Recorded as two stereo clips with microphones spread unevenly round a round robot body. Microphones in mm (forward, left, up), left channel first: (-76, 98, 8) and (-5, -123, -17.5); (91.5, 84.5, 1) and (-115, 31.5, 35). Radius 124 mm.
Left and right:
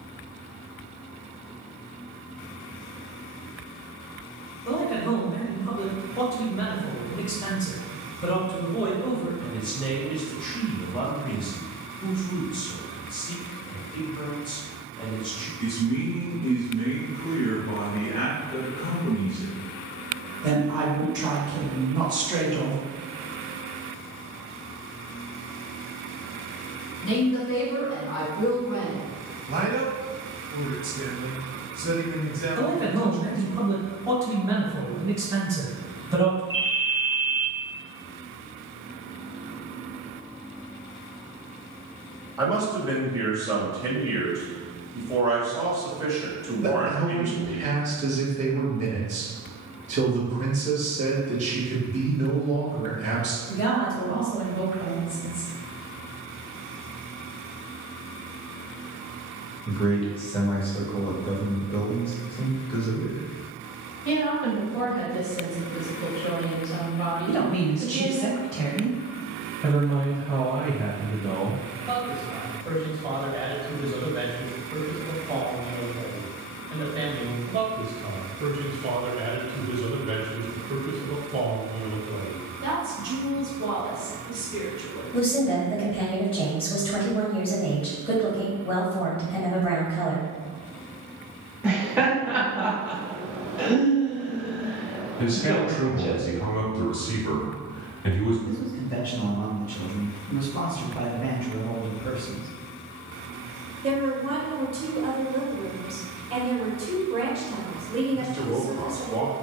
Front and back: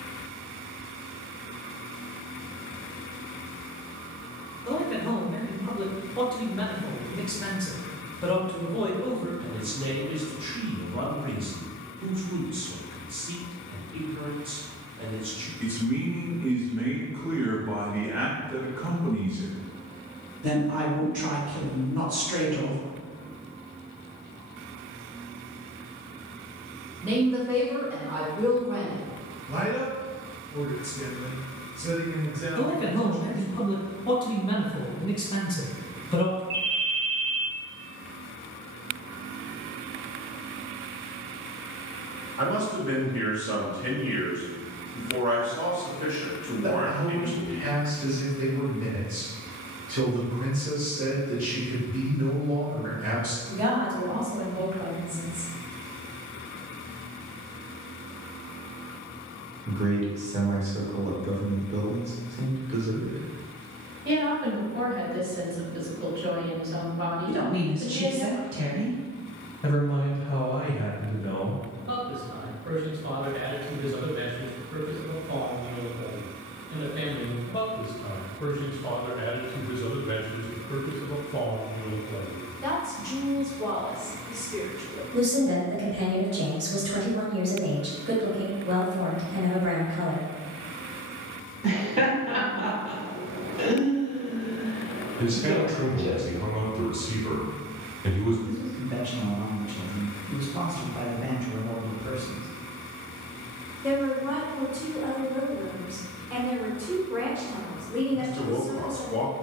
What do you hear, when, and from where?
4.7 s a man speaking: 75° left, 1.0 m
9.4 s a man speaking: 155° left, 1.0 m
15.6 s a man speaking: 110° left, 1.5 m
20.4 s a woman speaking: 120° right, 1.0 m
27.0 s a woman speaking: 110° left, 1.1 m
29.5 s a man speaking: 100° right, 1.9 m
32.5 s a man speaking: 15° right, 1.0 m
36.5 s a ringtone: 110° right, 1.7 m
42.4 s a man speaking: 125° right, 1.3 m
46.6 s a man speaking: 110° right, 1.1 m
53.5 s a woman speaking: 150° left, 1.7 m
59.7 s a man speaking: 160° left, 0.9 m
64.0 s a woman speaking: 160° left, 1.9 m
67.3 s a woman speaking: 175° right, 1.5 m
69.6 s a man speaking: 20° left, 0.9 m
71.8 s a man speaking: 135° right, 1.8 m
77.5 s a man speaking: 35° right, 1.0 m
82.6 s a woman speaking: 70° right, 1.6 m
85.1 s a woman speaking: 175° left, 1.6 m
91.6 s laughter: 130° right, 1.0 m
95.2 s a man speaking: 130° left, 1.7 m
98.5 s a man speaking: 150° left, 1.2 m
103.8 s a woman speaking: 75° right, 0.9 m
108.1 s a man speaking: 45° right, 1.1 m